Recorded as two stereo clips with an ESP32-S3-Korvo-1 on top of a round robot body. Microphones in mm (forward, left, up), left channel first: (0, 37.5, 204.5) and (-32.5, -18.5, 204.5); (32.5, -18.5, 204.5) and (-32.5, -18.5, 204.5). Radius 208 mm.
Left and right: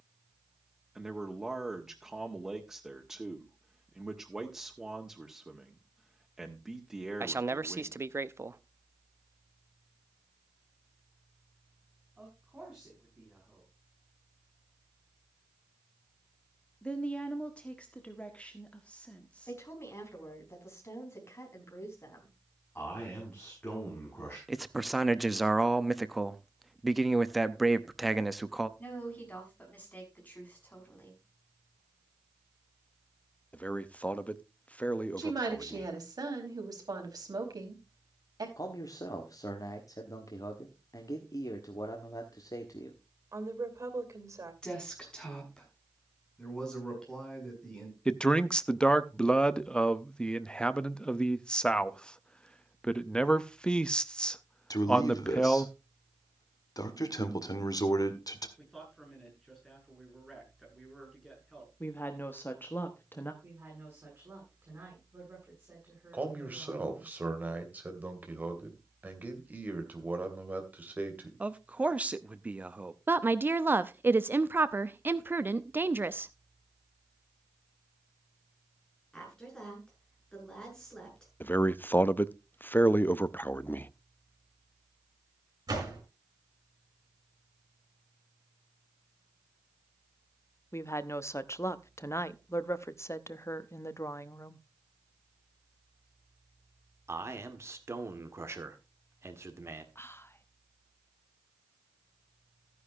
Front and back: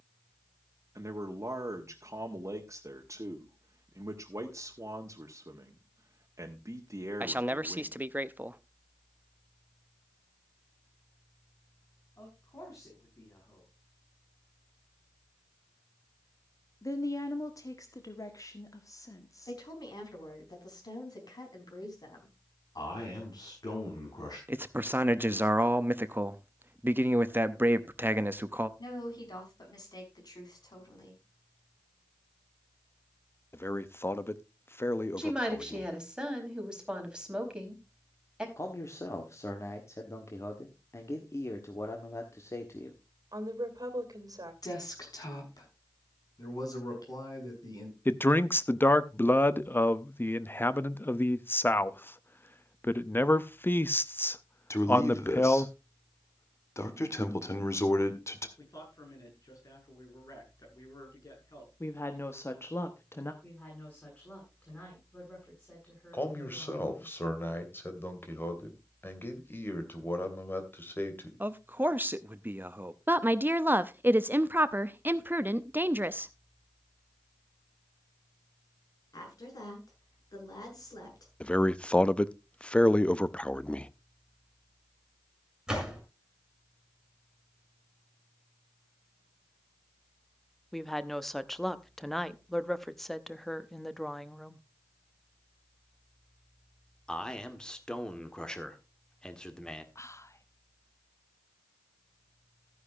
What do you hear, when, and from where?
0.9 s a man speaking: 160° left, 1.8 m
7.2 s a man speaking: 130° right, 0.9 m
12.2 s a man speaking: 40° right, 6 m
16.8 s a woman speaking: 10° right, 1.7 m
19.5 s a woman speaking: 10° left, 5 m
22.8 s a man speaking: 5° right, 6 m
24.5 s a man speaking: 150° left, 1.1 m
28.8 s a woman speaking: 5° right, 6 m
33.5 s a man speaking: 5° left, 1.2 m
35.2 s a woman speaking: 100° right, 4.5 m
38.6 s a man speaking: 40° left, 1.8 m
43.3 s a woman speaking: 160° right, 3 m
44.6 s a woman speaking: 15° right, 6.5 m
46.4 s a man speaking: 20° right, 7 m
48.0 s a man speaking: 5° right, 1.0 m
54.7 s a man speaking: 45° left, 2 m
58.6 s a man speaking: 30° right, 7 m
61.8 s a woman speaking: 20° left, 1.5 m
63.4 s a woman speaking: 60° right, 9 m
66.1 s a man speaking: 55° right, 3 m
71.4 s a man speaking: 165° right, 1.0 m
73.1 s a woman speaking: 150° right, 1.0 m
79.1 s a woman speaking: 20° right, 7.5 m
81.4 s a man speaking: 55° left, 0.8 m
85.7 s a door slam: 100° right, 5 m
90.7 s a woman speaking: 90° left, 1.0 m
97.1 s a man speaking: 75° right, 1.9 m
100.0 s whispering: 20° left, 1.1 m